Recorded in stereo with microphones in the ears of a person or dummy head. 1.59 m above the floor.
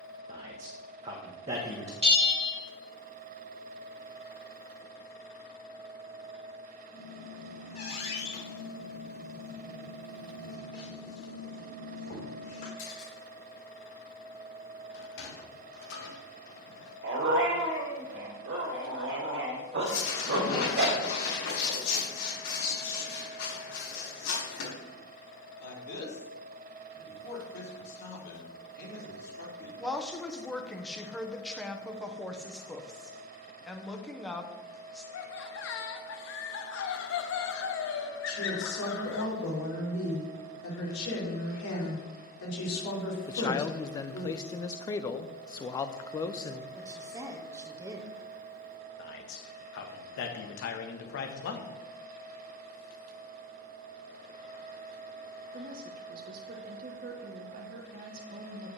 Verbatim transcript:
It's um, that is. While she was working, she heard the tramp of a horse's hoofs, and looking up, she saw her elbow on her knee and her chin in her hand, and she swung her foot. The child was then placed in his cradle, swathed close, and... What she said, she did. Nice. How could that be retiring into private life? The message was whispered into her ear by her aunt's own mother.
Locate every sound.
0.3 s a man speaking: 25° right (ahead or behind), 1.4 m
2.0 s a bell: 30° right (ahead or behind), 0.7 m
6.9 s a squeak: 55° left (ahead or behind), 3 m
12.8 s a camera shutter: 80° left, 4.5 m
14.9 s a sliding door: 65° left (ahead or behind), 2 m
17.0 s a dog barking: 60° right (ahead or behind), 2 m
19.9 s a squeak: 75° left (ahead or behind), 5 m
25.6 s a man speaking: 60° left (ahead or behind), 4 m
29.8 s a woman speaking: 5° left (ahead or behind), 1.1 m
35.1 s laughter: 75° left (ahead or behind), 1.0 m
38.3 s a woman speaking: 85° left, 4 m
43.3 s a man speaking: 20° left (ahead or behind), 0.6 m
46.7 s a woman speaking: 20° right (ahead or behind), 1.7 m
49.0 s a man speaking: 65° left (ahead or behind), 1.3 m
55.5 s a woman speaking: 55° right (ahead or behind), 1.0 m